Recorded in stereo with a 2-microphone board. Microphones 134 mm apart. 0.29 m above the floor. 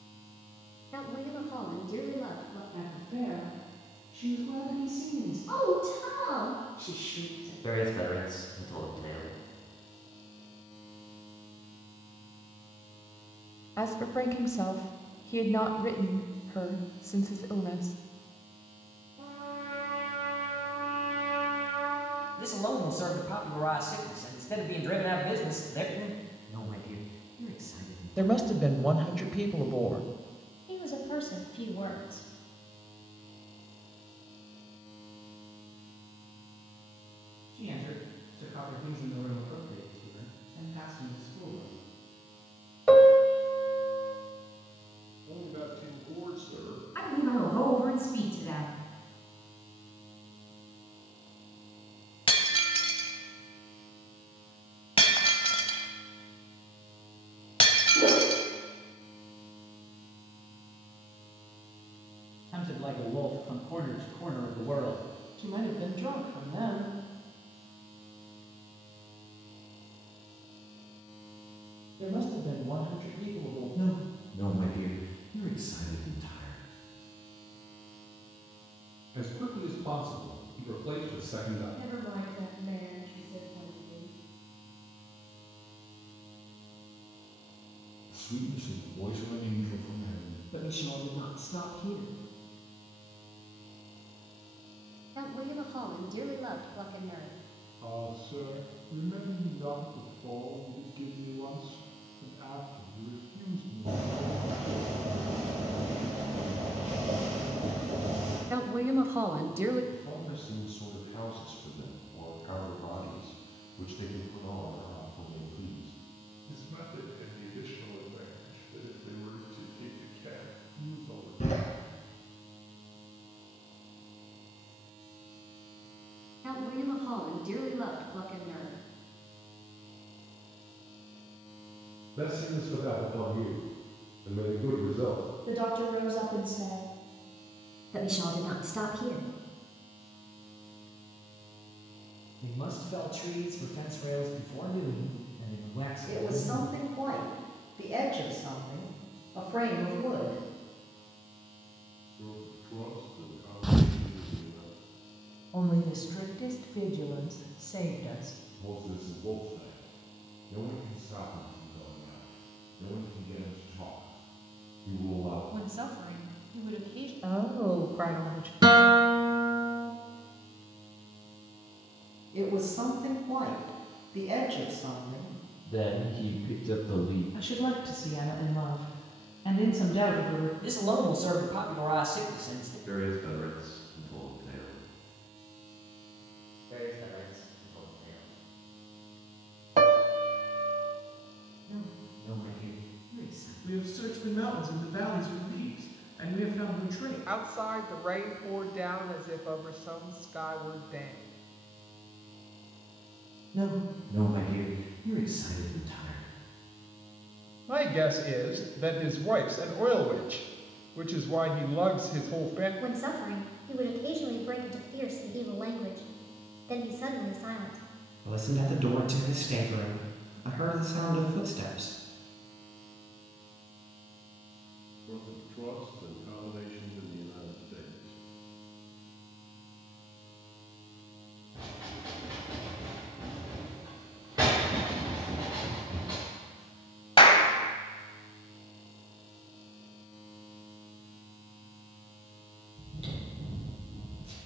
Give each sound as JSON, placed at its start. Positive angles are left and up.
{"t": 0.9, "sound": "a woman speaking", "side_deg": 20, "distance_m": 0.9}
{"t": 2.7, "sound": "a woman speaking", "side_deg": -65, "distance_m": 5.0}
{"t": 5.5, "sound": "a woman speaking", "side_deg": 20, "distance_m": 2.5}
{"t": 7.6, "sound": "a man speaking", "side_deg": 35, "distance_m": 3.0}
{"t": 13.8, "sound": "a woman speaking", "side_deg": 25, "distance_m": 1.0}
{"t": 19.2, "sound": "a trumpet", "side_deg": -65, "distance_m": 3.0}
{"t": 22.4, "sound": "a man speaking", "side_deg": 20, "distance_m": 1.7}
{"t": 25.9, "sound": "a man speaking", "side_deg": -25, "distance_m": 2.0}
{"t": 28.2, "sound": "a woman speaking", "side_deg": 0, "distance_m": 1.1}
{"t": 30.7, "sound": "a woman speaking", "side_deg": 50, "distance_m": 1.6}
{"t": 37.5, "sound": "a man speaking", "side_deg": -70, "distance_m": 4.0}
{"t": 42.9, "sound": "a piano", "side_deg": 5, "distance_m": 1.4}
{"t": 45.3, "sound": "a man speaking", "side_deg": -65, "distance_m": 4.5}
{"t": 47.0, "sound": "a woman speaking", "side_deg": 20, "distance_m": 3.5}
{"t": 52.3, "sound": "breaking glass", "side_deg": 45, "distance_m": 0.8}
{"t": 58.0, "sound": "a whoosh", "side_deg": -55, "distance_m": 4.5}
{"t": 62.5, "sound": "a man speaking", "side_deg": 0, "distance_m": 1.8}
{"t": 65.4, "sound": "a woman speaking", "side_deg": -40, "distance_m": 2.5}
{"t": 72.0, "sound": "a woman speaking", "side_deg": -55, "distance_m": 5.0}
{"t": 73.8, "sound": "a man speaking", "side_deg": 35, "distance_m": 3.5}
{"t": 79.1, "sound": "a man speaking", "side_deg": -45, "distance_m": 4.5}
{"t": 81.8, "sound": "a woman speaking", "side_deg": -45, "distance_m": 1.4}
{"t": 88.1, "sound": "a man speaking", "side_deg": 45, "distance_m": 2.5}
{"t": 90.5, "sound": "a woman speaking", "side_deg": 60, "distance_m": 2.5}
{"t": 95.2, "sound": "a woman speaking", "side_deg": -35, "distance_m": 1.3}
{"t": 97.8, "sound": "a man speaking", "side_deg": -40, "distance_m": 2.5}
{"t": 103.8, "sound": "boiling", "side_deg": -65, "distance_m": 4.5}
{"t": 108.5, "sound": "a woman speaking", "side_deg": -20, "distance_m": 1.0}
{"t": 109.9, "sound": "a man speaking", "side_deg": 50, "distance_m": 2.0}
{"t": 116.5, "sound": "a man speaking", "side_deg": -55, "distance_m": 5.0}
{"t": 121.4, "sound": "a door slam", "side_deg": 70, "distance_m": 2.0}
{"t": 126.4, "sound": "a woman speaking", "side_deg": -10, "distance_m": 3.0}
{"t": 132.2, "sound": "a man speaking", "side_deg": -30, "distance_m": 3.5}
{"t": 135.5, "sound": "a woman speaking", "side_deg": -40, "distance_m": 3.5}
{"t": 137.9, "sound": "a woman speaking", "side_deg": -5, "distance_m": 2.5}
{"t": 142.4, "sound": "a man speaking", "side_deg": 50, "distance_m": 2.5}
{"t": 146.1, "sound": "a woman speaking", "side_deg": -30, "distance_m": 4.5}
{"t": 152.2, "sound": "a man speaking", "side_deg": 0, "distance_m": 4.0}
{"t": 153.6, "sound": "a thud", "side_deg": 0, "distance_m": 0.5}
{"t": 155.5, "sound": "a woman speaking", "side_deg": 35, "distance_m": 1.5}
{"t": 158.6, "sound": "a man speaking", "side_deg": -40, "distance_m": 2.5}
{"t": 165.5, "sound": "a woman speaking", "side_deg": -45, "distance_m": 1.5}
{"t": 167.2, "sound": "a woman speaking", "side_deg": -15, "distance_m": 1.2}
{"t": 168.6, "sound": "a guitar", "side_deg": -35, "distance_m": 1.0}
{"t": 172.3, "sound": "a woman speaking", "side_deg": -60, "distance_m": 3.0}
{"t": 175.7, "sound": "a man speaking", "side_deg": 40, "distance_m": 2.5}
{"t": 177.3, "sound": "a woman speaking", "side_deg": 50, "distance_m": 1.5}
{"t": 180.6, "sound": "a man speaking", "side_deg": -45, "distance_m": 1.6}
{"t": 182.9, "sound": "a man speaking", "side_deg": 0, "distance_m": 5.0}
{"t": 186.7, "sound": "a man speaking", "side_deg": -45, "distance_m": 5.5}
{"t": 189.8, "sound": "a piano", "side_deg": -75, "distance_m": 0.6}
{"t": 191.7, "sound": "a man speaking", "side_deg": -70, "distance_m": 5.0}
{"t": 193.6, "sound": "a man speaking", "side_deg": 30, "distance_m": 3.0}
{"t": 197.3, "sound": "a woman speaking", "side_deg": -10, "distance_m": 0.9}
{"t": 203.5, "sound": "a man speaking", "side_deg": -40, "distance_m": 4.5}
{"t": 207.7, "sound": "a woman speaking", "side_deg": -15, "distance_m": 1.0}
{"t": 212.8, "sound": "a woman speaking", "side_deg": -20, "distance_m": 1.3}
{"t": 218.2, "sound": "a man speaking", "side_deg": -65, "distance_m": 3.0}
{"t": 225.1, "sound": "a man speaking", "side_deg": -15, "distance_m": 4.0}
{"t": 231.6, "sound": "a rattle", "side_deg": -30, "distance_m": 4.5}
{"t": 237.2, "sound": "a clap", "side_deg": 45, "distance_m": 1.1}
{"t": 242.8, "sound": "chewing", "side_deg": -50, "distance_m": 5.0}